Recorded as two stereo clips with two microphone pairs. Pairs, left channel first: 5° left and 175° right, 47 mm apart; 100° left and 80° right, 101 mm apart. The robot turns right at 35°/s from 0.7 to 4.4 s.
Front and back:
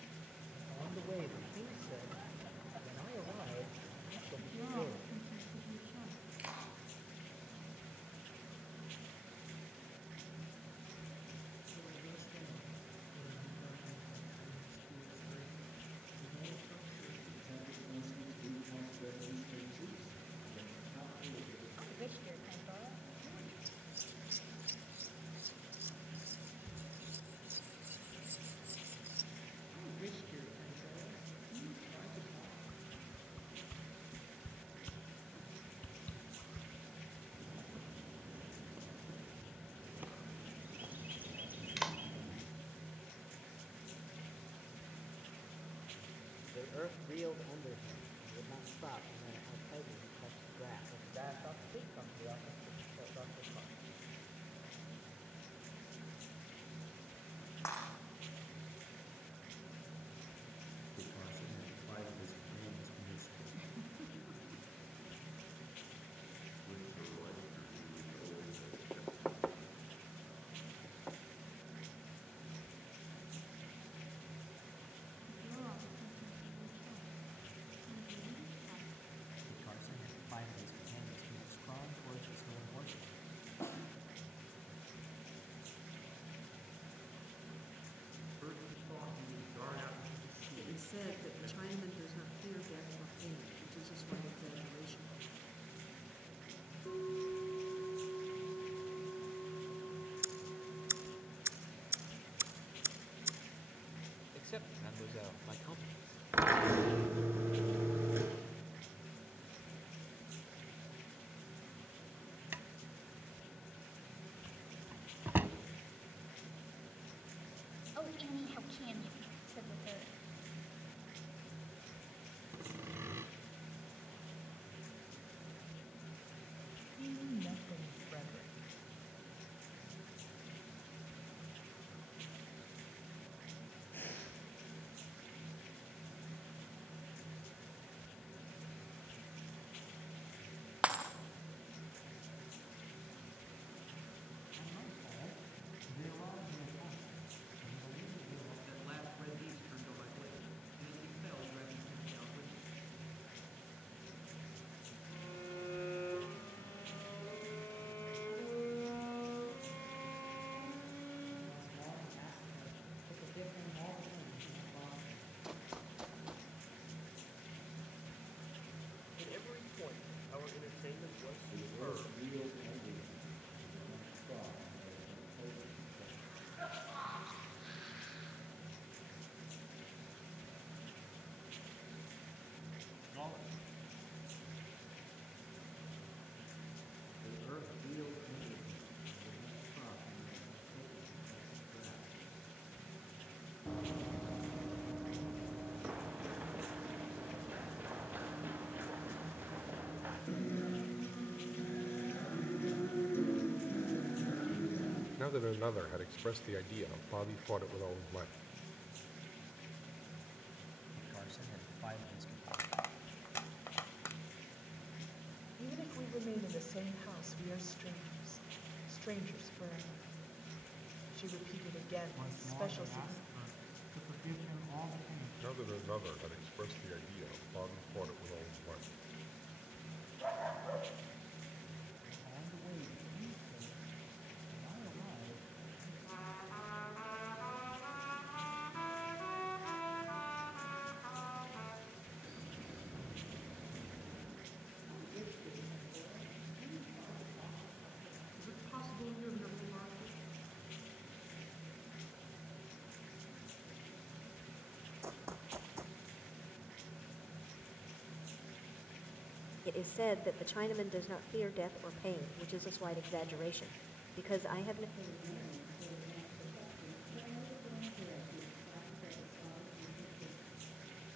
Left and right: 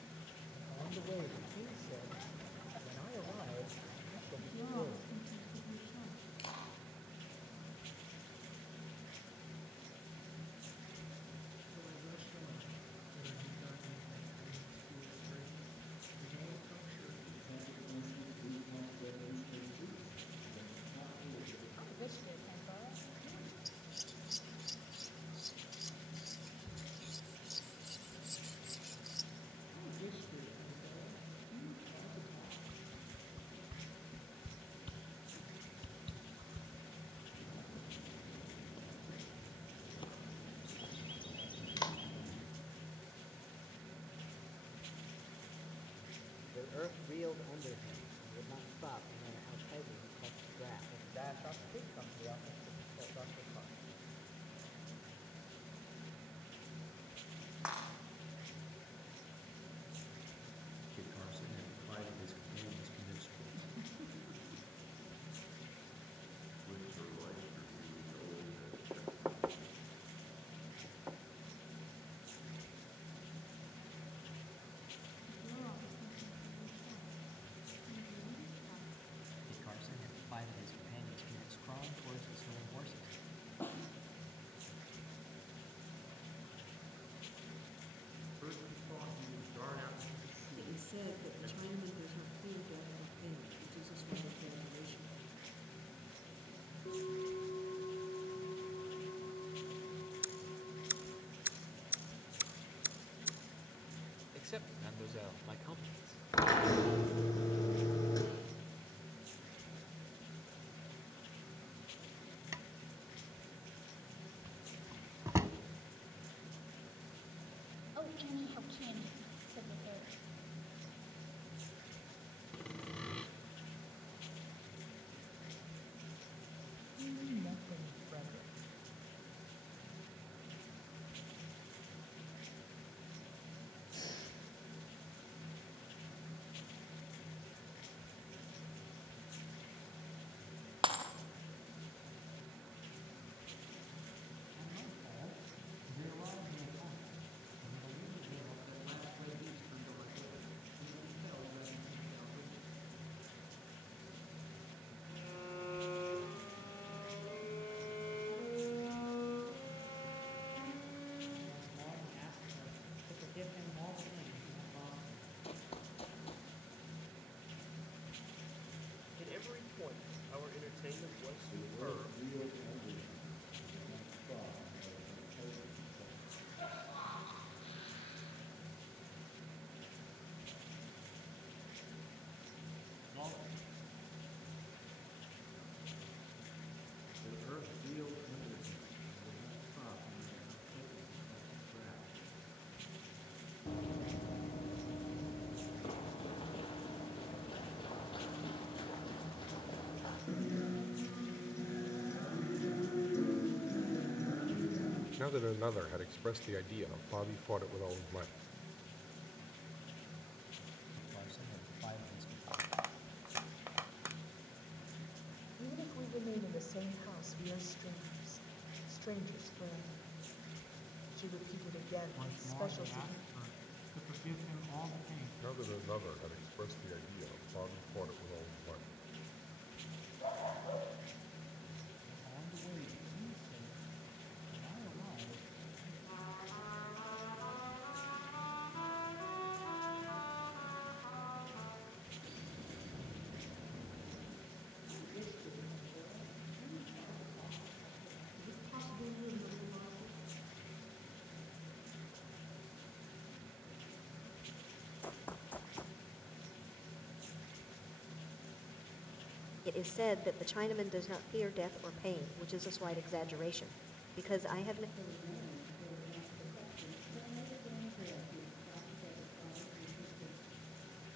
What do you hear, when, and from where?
0.5 s a man speaking: 100° left, 1.2 m; by 5.1 s 130° right, 1.2 m
4.4 s a woman speaking: 135° left, 3.5 m
6.4 s a clap: 130° left, 5.5 m
11.7 s a man speaking: straight ahead, 5 m
17.2 s a man speaking: 105° left, 8.5 m
21.8 s a woman speaking: 140° left, 2 m
23.6 s scissors: 170° right, 0.8 m
29.7 s a woman speaking: 90° left, 6.5 m
32.7 s a whoosh: 50° right, 3 m
37.3 s a bird: 135° left, 3 m
41.8 s a clap: 100° left, 0.9 m
46.5 s a man speaking: 60° left, 1.3 m
50.9 s a man speaking: 175° left, 1.9 m
57.6 s breaking glass: straight ahead, 9.5 m
61.0 s a man speaking: 5° left, 5 m
63.5 s a giggle: 120° right, 4 m
66.7 s a man speaking: 25° left, 6 m
68.7 s knocking: 65° right, 0.6 m
75.3 s a woman speaking: 135° left, 3.5 m
79.5 s a man speaking: 20° left, 2.5 m
83.6 s a snare drum: 30° left, 3.5 m
88.4 s a man speaking: 145° right, 5 m
90.6 s a woman speaking: 75° right, 3.5 m
94.1 s a snare drum: 35° left, 5 m
96.8 s a bell: 75° left, 9.5 m
100.2 s ticking: 150° right, 1.1 m
104.3 s a man speaking: 5° right, 1.0 m
106.3 s a drill: 150° left, 5.5 m
112.5 s a drawer: 135° right, 0.7 m
118.0 s a woman speaking: 75° right, 1.9 m
122.5 s sawing: straight behind, 1.4 m
127.0 s a woman speaking: 55° right, 1.5 m
133.9 s breathing: 50° left, 5.5 m
140.8 s breaking glass: 115° right, 3 m
144.6 s a man speaking: 30° right, 3.5 m
148.7 s a man speaking: 110° right, 5 m
155.1 s a violin: 35° left, 8 m
161.5 s a man speaking: 10° left, 7 m
165.4 s running footsteps: 105° left, 2 m; by 166.5 s 115° left, 2.5 m
169.2 s a man speaking: 5° right, 1.7 m
171.5 s a man speaking: 170° left, 9 m
176.2 s a cough: 105° left, 6 m
183.0 s a man speaking: 100° right, 3 m
187.2 s a man speaking: 25° left, 4 m
193.7 s running footsteps: 70° left, 1.0 m; by 200.2 s 140° left, 5 m
200.3 s a guitar: 40° left, 5.5 m
205.2 s a man speaking: 15° right, 0.9 m
210.9 s a man speaking: 95° left, 2.5 m
212.5 s crushing: 15° right, 0.5 m
215.6 s a woman speaking: 75° left, 1.9 m
222.2 s a man speaking: 170° left, 3 m
225.4 s a man speaking: 125° left, 1.5 m
230.2 s a dog barking: 95° left, 8.5 m
232.1 s a man speaking: 175° right, 1.9 m
236.1 s a trumpet: 65° left, 5 m
242.2 s a bell: 115° right, 8.5 m
244.9 s a woman speaking: 150° left, 9.5 m
248.4 s a woman speaking: 75° right, 4.5 m
255.0 s running footsteps: 170° left, 1.2 m
259.6 s a woman speaking: 25° left, 1.0 m
265.0 s a woman speaking: 175° right, 5.5 m